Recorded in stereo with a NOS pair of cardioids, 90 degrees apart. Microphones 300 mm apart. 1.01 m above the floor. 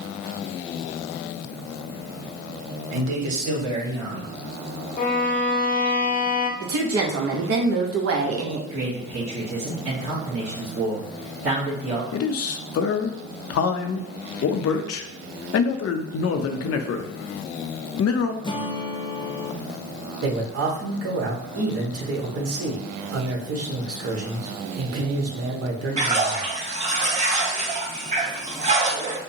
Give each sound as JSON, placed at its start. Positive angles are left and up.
{"t": 2.9, "sound": "a man speaking", "azimuth_deg": -70, "distance_m": 0.9}
{"t": 5.0, "sound": "a violin", "azimuth_deg": 30, "distance_m": 0.8}
{"t": 6.6, "sound": "a woman speaking", "azimuth_deg": -50, "distance_m": 1.1}
{"t": 8.7, "sound": "a man speaking", "azimuth_deg": -50, "distance_m": 1.7}
{"t": 12.1, "sound": "a man speaking", "azimuth_deg": 55, "distance_m": 0.7}
{"t": 18.4, "sound": "a guitar", "azimuth_deg": 15, "distance_m": 0.7}
{"t": 20.2, "sound": "a man speaking", "azimuth_deg": -50, "distance_m": 1.4}
{"t": 26.0, "sound": "a splash", "azimuth_deg": -20, "distance_m": 1.2}